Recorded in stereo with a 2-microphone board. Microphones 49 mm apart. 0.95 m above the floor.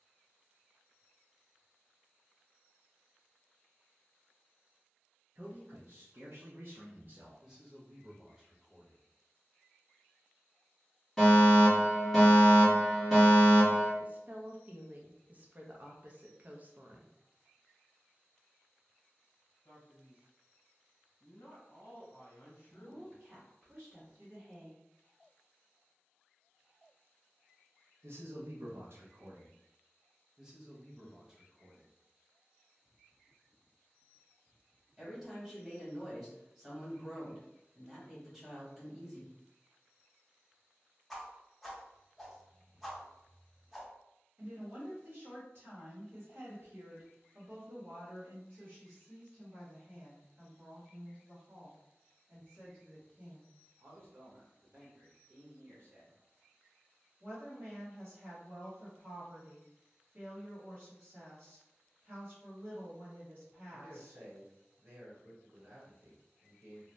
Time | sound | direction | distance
5.3 | a man speaking | 35° right (ahead or behind) | 0.7 m
7.4 | a man speaking | 10° right (ahead or behind) | 1.3 m
11.2 | a fire alarm | 5° left (ahead or behind) | 1.8 m
14.0 | a woman speaking | 35° right (ahead or behind) | 0.5 m
19.6 | a man speaking | 55° left (ahead or behind) | 1.1 m
22.7 | a woman speaking | 20° right (ahead or behind) | 1.3 m
28.0 | a man speaking | 65° right (ahead or behind) | 0.8 m
30.4 | a man speaking | 10° right (ahead or behind) | 0.9 m
35.0 | a woman speaking | 10° right (ahead or behind) | 1.4 m
41.1 | a whoosh | centre (ahead or behind) | 0.7 m
44.4 | a woman speaking | 50° right (ahead or behind) | 1.3 m
48.5 | a woman speaking | 40° right (ahead or behind) | 1.3 m
53.8 | a man speaking | 45° right (ahead or behind) | 1.2 m
57.2 | a woman speaking | 35° right (ahead or behind) | 1.4 m
63.7 | a man speaking | 55° right (ahead or behind) | 1.5 m